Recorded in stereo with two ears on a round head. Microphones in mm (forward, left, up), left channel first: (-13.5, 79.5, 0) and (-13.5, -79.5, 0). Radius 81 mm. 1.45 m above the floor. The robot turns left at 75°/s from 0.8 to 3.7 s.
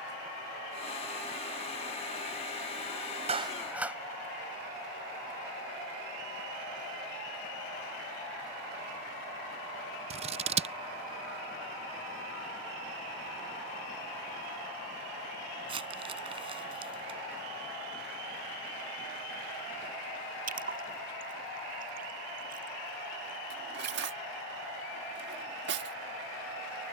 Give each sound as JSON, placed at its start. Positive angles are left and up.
{"t": 3.3, "sound": "a clap", "azimuth_deg": -140}
{"t": 10.1, "sound": "scissors", "side_deg": -35}
{"t": 15.7, "sound": "crumpling", "side_deg": -30}
{"t": 20.5, "sound": "a splash", "side_deg": -55}
{"t": 23.5, "sound": "cutlery clinking", "side_deg": -70}